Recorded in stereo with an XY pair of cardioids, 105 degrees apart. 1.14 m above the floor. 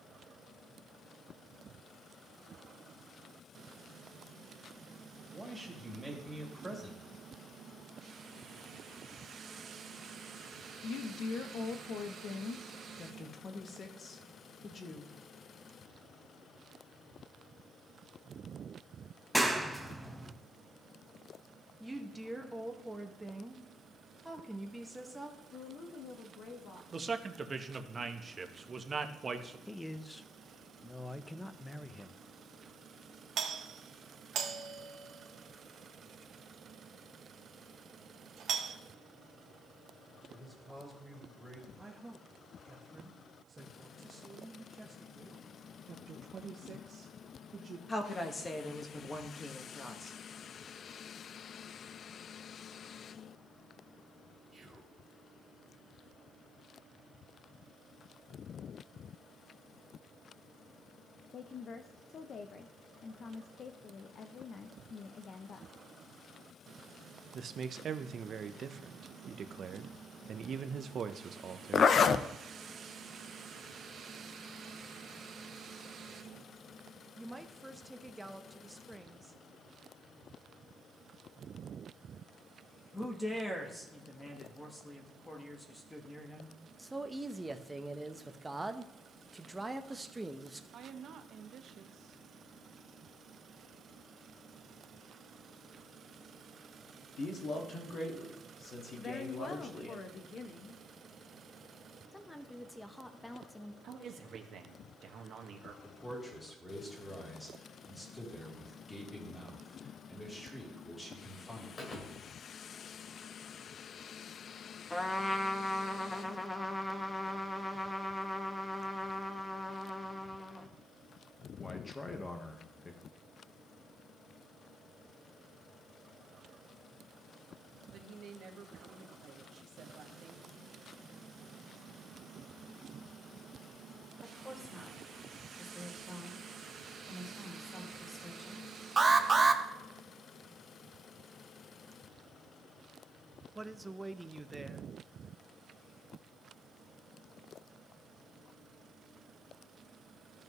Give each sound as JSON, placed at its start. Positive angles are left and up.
{"t": 5.3, "sound": "a man speaking", "azimuth_deg": -15, "distance_m": 2.5}
{"t": 10.8, "sound": "a woman speaking", "azimuth_deg": 70, "distance_m": 0.9}
{"t": 13.0, "sound": "a woman speaking", "azimuth_deg": 40, "distance_m": 1.4}
{"t": 19.3, "sound": "a clap", "azimuth_deg": 0, "distance_m": 1.1}
{"t": 21.8, "sound": "a woman speaking", "azimuth_deg": -10, "distance_m": 1.6}
{"t": 25.5, "sound": "a woman speaking", "azimuth_deg": 60, "distance_m": 1.3}
{"t": 26.9, "sound": "a man speaking", "azimuth_deg": -30, "distance_m": 1.0}
{"t": 29.7, "sound": "a man speaking", "azimuth_deg": 5, "distance_m": 0.7}
{"t": 33.4, "sound": "a doorbell", "azimuth_deg": -65, "distance_m": 1.2}
{"t": 40.3, "sound": "a man speaking", "azimuth_deg": 0, "distance_m": 3.0}
{"t": 41.8, "sound": "a man speaking", "azimuth_deg": -20, "distance_m": 1.3}
{"t": 45.9, "sound": "a woman speaking", "azimuth_deg": -45, "distance_m": 1.0}
{"t": 47.9, "sound": "a woman speaking", "azimuth_deg": 25, "distance_m": 1.5}
{"t": 54.5, "sound": "whispering", "azimuth_deg": -20, "distance_m": 2.0}
{"t": 61.3, "sound": "a woman speaking", "azimuth_deg": 50, "distance_m": 0.6}
{"t": 67.3, "sound": "a man speaking", "azimuth_deg": -50, "distance_m": 0.7}
{"t": 71.7, "sound": "a zipper", "azimuth_deg": 50, "distance_m": 0.6}
{"t": 77.2, "sound": "a woman speaking", "azimuth_deg": -10, "distance_m": 1.0}
{"t": 82.9, "sound": "a man speaking", "azimuth_deg": 15, "distance_m": 1.4}
{"t": 86.8, "sound": "a man speaking", "azimuth_deg": -15, "distance_m": 0.8}
{"t": 90.7, "sound": "a woman speaking", "azimuth_deg": -60, "distance_m": 0.8}
{"t": 97.2, "sound": "a man speaking", "azimuth_deg": 45, "distance_m": 1.8}
{"t": 99.0, "sound": "a woman speaking", "azimuth_deg": 45, "distance_m": 1.1}
{"t": 102.1, "sound": "a woman speaking", "azimuth_deg": 10, "distance_m": 0.9}
{"t": 103.8, "sound": "a man speaking", "azimuth_deg": -60, "distance_m": 1.4}
{"t": 105.8, "sound": "a man speaking", "azimuth_deg": 15, "distance_m": 3.0}
{"t": 111.8, "sound": "a thud", "azimuth_deg": 40, "distance_m": 2.0}
{"t": 114.9, "sound": "a trumpet", "azimuth_deg": 15, "distance_m": 0.8}
{"t": 121.6, "sound": "a man speaking", "azimuth_deg": 25, "distance_m": 1.1}
{"t": 127.9, "sound": "a woman speaking", "azimuth_deg": -60, "distance_m": 1.3}
{"t": 134.2, "sound": "a woman speaking", "azimuth_deg": 15, "distance_m": 3.0}
{"t": 139.0, "sound": "an alarm", "azimuth_deg": -25, "distance_m": 0.9}
{"t": 143.6, "sound": "a man speaking", "azimuth_deg": -15, "distance_m": 0.6}